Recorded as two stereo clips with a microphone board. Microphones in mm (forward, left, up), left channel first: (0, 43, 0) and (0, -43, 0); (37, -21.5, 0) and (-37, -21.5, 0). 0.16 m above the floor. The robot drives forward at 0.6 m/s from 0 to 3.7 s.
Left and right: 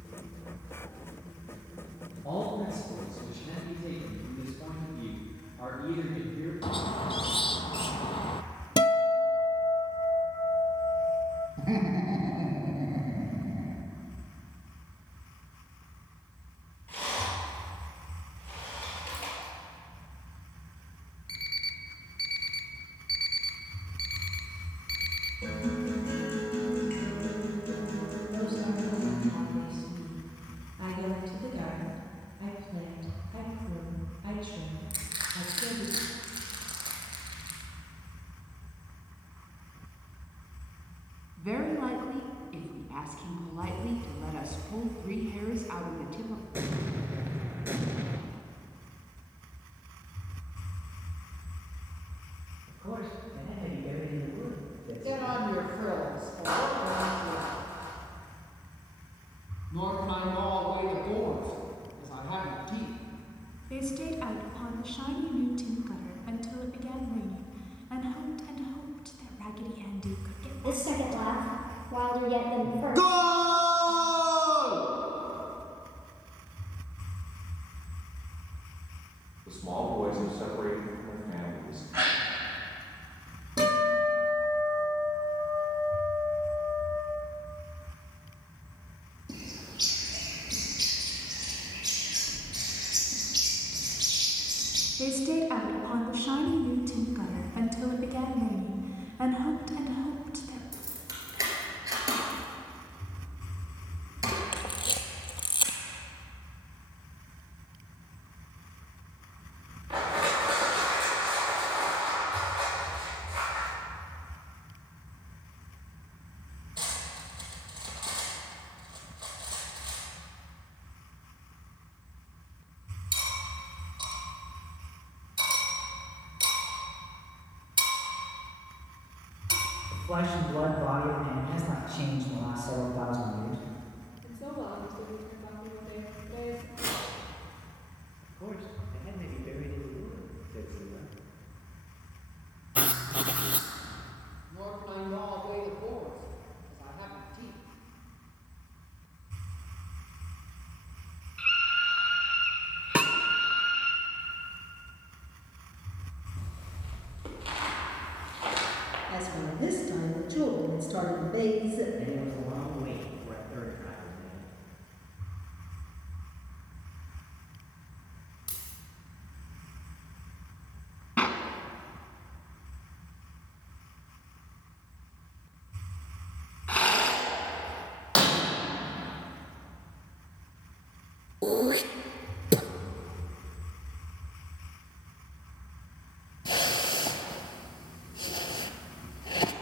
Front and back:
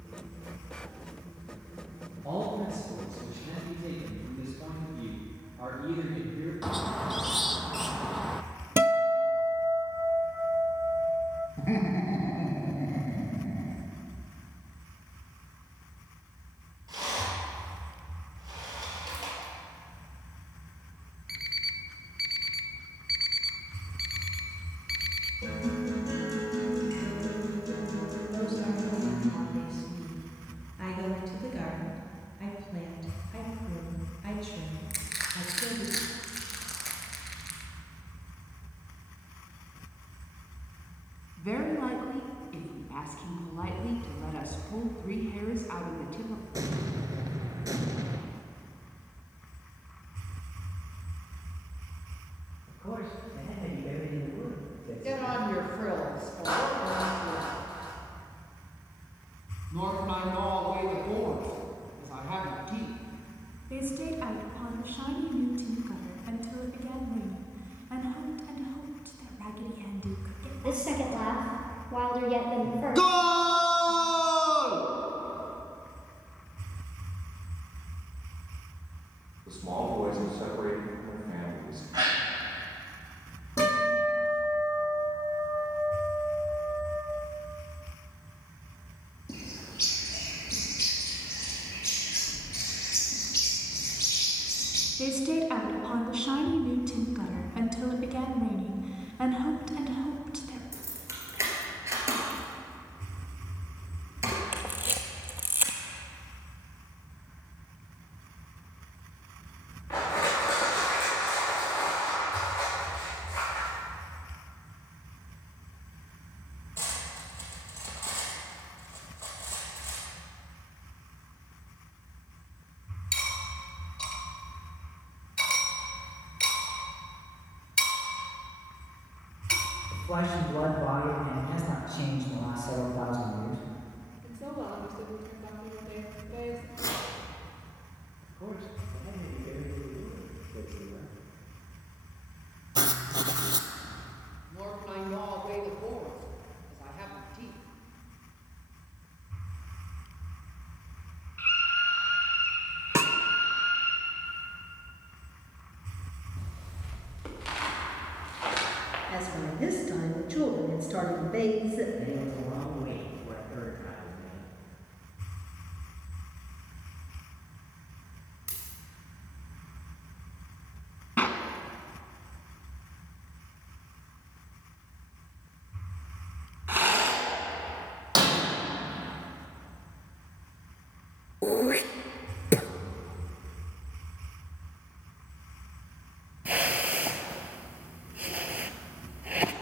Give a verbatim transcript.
All principles which can be taken from this point of view are either empirical. Very likely, if we ask him politely to let us pull three hairs out of the tip of... Of course, that had to be buried in the wood. Get on your frills. Nor can I gnaw away the boards, as I haven't teeth. They stayed out upon the shiny new tin gutter until it began raining, and hoped and hoped that Raggedy Andy could get the second laugh, wilder yet than the first. Goal! The small boys are separated from their families. They stayed out upon the shiny new tin gutter until it began raining, and hoped and hoped that... Flesh and blood body and has not changed in the last several thousand years. It's so well understood we turned out the day. Of course, the head may be buried in the wood, said Sheila. Nor can I gnaw away the boards, as I haven't teeth. As by this time, the children had started to babysit. And it was a long wait for a third time again.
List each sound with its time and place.
2.2 s a man speaking: 130° left, 2.5 m; by 6.5 s 145° left, 3 m
6.6 s a squeak: 95° left, 0.7 m
8.8 s a guitar: 125° left, 0.6 m
11.6 s laughter: 50° right, 3 m
16.9 s a rattle: 155° left, 4 m
21.3 s an alarm clock: 100° right, 0.7 m
25.4 s a guitar: 155° left, 4 m
28.3 s a woman speaking: 85° right, 3.5 m
34.9 s crushing: 85° right, 1.9 m
41.4 s a woman speaking: 35° right, 1.6 m
46.5 s an explosion: 150° right, 1.0 m
52.7 s a man speaking: 65° right, 4.5 m
55.0 s a woman speaking: 80° right, 3.5 m
56.5 s a clap: 25° right, 4 m
59.7 s a woman speaking: 120° left, 3.5 m
63.7 s a woman speaking: 165° left, 1.8 m
70.6 s a woman speaking: 105° right, 3 m
72.9 s a shout: 75° right, 1.4 m
79.5 s a man speaking: 165° right, 5 m
81.9 s a gasp: 155° right, 4 m
83.6 s a guitar: 50° right, 5 m
89.3 s a bird: 50° right, 3.5 m
95.0 s a woman speaking: 110° right, 1.7 m
100.7 s keys jangling: 135° right, 2.5 m
104.5 s a camera shutter: 115° left, 1.1 m
109.9 s crushing: 55° right, 5.5 m
116.8 s cutlery clinking: 55° right, 3 m
123.1 s cutlery clinking: 75° right, 1.8 m
129.9 s a man speaking: 40° right, 4 m
134.2 s a woman speaking: 130° left, 3.5 m
136.8 s chopping: 30° right, 2.5 m
138.2 s a man speaking: 165° left, 3 m
142.8 s writing: 160° right, 0.9 m
144.5 s a woman speaking: 100° right, 3 m
151.4 s a scream: 20° left, 1.9 m
152.9 s a snare drum: 155° right, 0.7 m
156.4 s footsteps: 95° right, 3.5 m; by 159.0 s 75° right, 6 m
159.1 s a woman speaking: 105° right, 3 m
162.0 s a man speaking: 30° right, 2 m
168.5 s a dropped coin: 130° left, 4 m
171.2 s a clap: 35° left, 0.9 m
176.7 s a rattle: 150° left, 1.4 m
178.2 s breaking glass: 165° left, 4 m
181.4 s throat clearing: 60° right, 0.5 m
186.4 s a whoosh: 115° left, 0.5 m